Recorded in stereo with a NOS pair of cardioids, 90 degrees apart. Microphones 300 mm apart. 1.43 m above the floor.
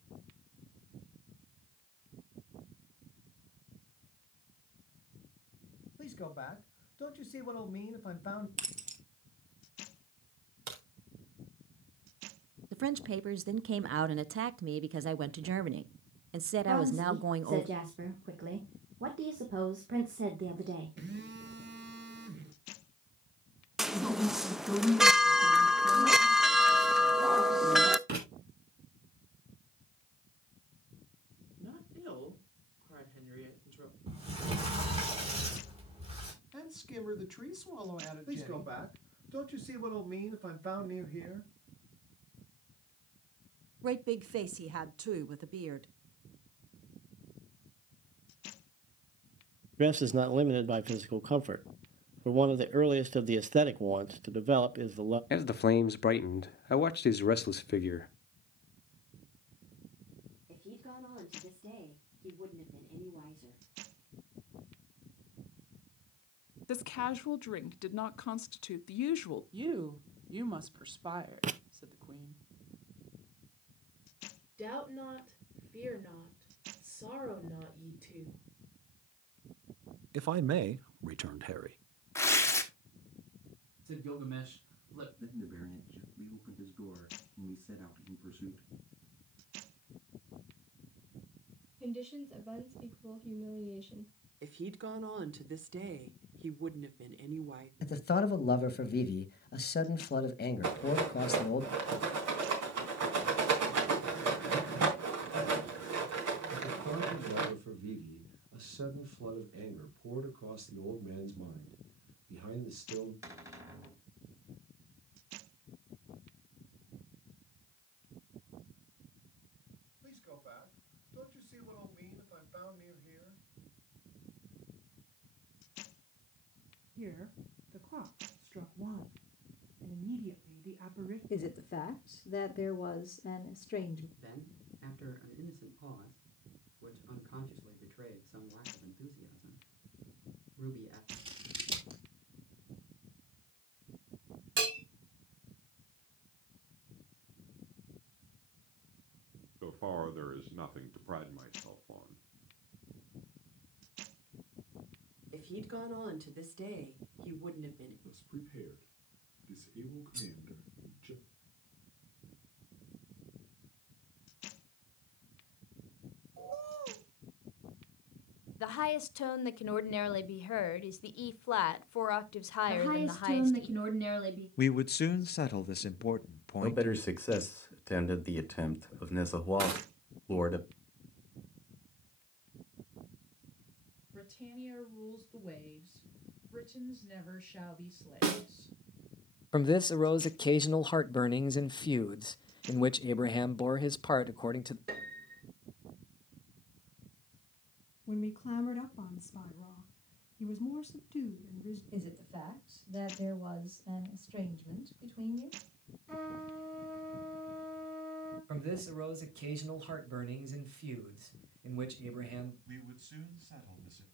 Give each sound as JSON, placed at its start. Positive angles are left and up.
{"t": 6.0, "sound": "a man speaking", "azimuth_deg": 30, "distance_m": 1.3}
{"t": 8.6, "sound": "keys jangling", "azimuth_deg": -25, "distance_m": 1.4}
{"t": 10.7, "sound": "a crack", "azimuth_deg": -65, "distance_m": 3.5}
{"t": 12.7, "sound": "a woman speaking", "azimuth_deg": -45, "distance_m": 0.7}
{"t": 16.7, "sound": "a woman speaking", "azimuth_deg": -40, "distance_m": 1.8}
{"t": 21.0, "sound": "a phone buzzing", "azimuth_deg": -35, "distance_m": 1.6}
{"t": 23.8, "sound": "a chime", "azimuth_deg": 0, "distance_m": 0.5}
{"t": 28.1, "sound": "writing", "azimuth_deg": -35, "distance_m": 6.0}
{"t": 31.6, "sound": "a woman speaking", "azimuth_deg": -45, "distance_m": 6.5}
{"t": 34.1, "sound": "a sliding door", "azimuth_deg": -20, "distance_m": 5.5}
{"t": 36.5, "sound": "a man speaking", "azimuth_deg": 0, "distance_m": 4.0}
{"t": 38.3, "sound": "a man speaking", "azimuth_deg": -35, "distance_m": 6.5}
{"t": 43.8, "sound": "a woman speaking", "azimuth_deg": -50, "distance_m": 0.8}
{"t": 49.8, "sound": "a man speaking", "azimuth_deg": -25, "distance_m": 0.7}
{"t": 55.3, "sound": "a man speaking", "azimuth_deg": 35, "distance_m": 0.8}
{"t": 60.5, "sound": "a woman speaking", "azimuth_deg": -25, "distance_m": 4.5}
{"t": 66.7, "sound": "a woman speaking", "azimuth_deg": 70, "distance_m": 0.7}
{"t": 69.5, "sound": "a woman speaking", "azimuth_deg": -15, "distance_m": 1.2}
{"t": 71.4, "sound": "writing", "azimuth_deg": -25, "distance_m": 0.6}
{"t": 74.6, "sound": "a woman speaking", "azimuth_deg": -5, "distance_m": 7.5}
{"t": 80.1, "sound": "a man speaking", "azimuth_deg": -60, "distance_m": 0.5}
{"t": 82.2, "sound": "tearing paper", "azimuth_deg": 10, "distance_m": 1.1}
{"t": 83.8, "sound": "a man speaking", "azimuth_deg": -60, "distance_m": 4.0}
{"t": 85.2, "sound": "a man speaking", "azimuth_deg": -5, "distance_m": 7.5}
{"t": 91.8, "sound": "a woman speaking", "azimuth_deg": -5, "distance_m": 7.0}
{"t": 94.4, "sound": "a woman speaking", "azimuth_deg": -40, "distance_m": 1.4}
{"t": 97.8, "sound": "a man speaking", "azimuth_deg": 35, "distance_m": 1.3}
{"t": 100.6, "sound": "a rattle", "azimuth_deg": -65, "distance_m": 4.0}
{"t": 106.5, "sound": "a man speaking", "azimuth_deg": -60, "distance_m": 4.0}
{"t": 113.2, "sound": "a cupboard door", "azimuth_deg": -10, "distance_m": 4.0}
{"t": 120.0, "sound": "a man speaking", "azimuth_deg": -35, "distance_m": 8.5}
{"t": 127.0, "sound": "a woman speaking", "azimuth_deg": -35, "distance_m": 1.3}
{"t": 131.3, "sound": "a woman speaking", "azimuth_deg": 35, "distance_m": 1.0}
{"t": 134.2, "sound": "a man speaking", "azimuth_deg": -45, "distance_m": 5.0}
{"t": 141.1, "sound": "scissors", "azimuth_deg": -15, "distance_m": 2.5}
{"t": 144.6, "sound": "a bell", "azimuth_deg": -40, "distance_m": 5.0}
{"t": 149.6, "sound": "a man speaking", "azimuth_deg": -55, "distance_m": 1.0}
{"t": 155.3, "sound": "a woman speaking", "azimuth_deg": -45, "distance_m": 4.0}
{"t": 158.0, "sound": "a man speaking", "azimuth_deg": -40, "distance_m": 5.5}
{"t": 160.1, "sound": "cutlery clinking", "azimuth_deg": -25, "distance_m": 3.5}
{"t": 166.4, "sound": "a bird", "azimuth_deg": -65, "distance_m": 1.7}
{"t": 168.6, "sound": "a woman speaking", "azimuth_deg": 65, "distance_m": 0.9}
{"t": 172.7, "sound": "a woman speaking", "azimuth_deg": -40, "distance_m": 8.5}
{"t": 174.6, "sound": "a man speaking", "azimuth_deg": 35, "distance_m": 0.5}
{"t": 176.6, "sound": "a man speaking", "azimuth_deg": 10, "distance_m": 1.8}
{"t": 179.6, "sound": "crushing", "azimuth_deg": -65, "distance_m": 2.5}
{"t": 184.1, "sound": "a woman speaking", "azimuth_deg": 0, "distance_m": 5.0}
{"t": 188.2, "sound": "a snare drum", "azimuth_deg": -65, "distance_m": 3.0}
{"t": 189.5, "sound": "a man speaking", "azimuth_deg": 15, "distance_m": 0.6}
{"t": 194.9, "sound": "a piano", "azimuth_deg": -30, "distance_m": 1.8}
{"t": 198.1, "sound": "a woman speaking", "azimuth_deg": 20, "distance_m": 1.8}
{"t": 201.9, "sound": "a woman speaking", "azimuth_deg": -20, "distance_m": 6.5}
{"t": 206.1, "sound": "a trumpet", "azimuth_deg": 0, "distance_m": 4.0}
{"t": 208.5, "sound": "a man speaking", "azimuth_deg": -70, "distance_m": 3.5}
{"t": 212.7, "sound": "a man speaking", "azimuth_deg": -35, "distance_m": 8.5}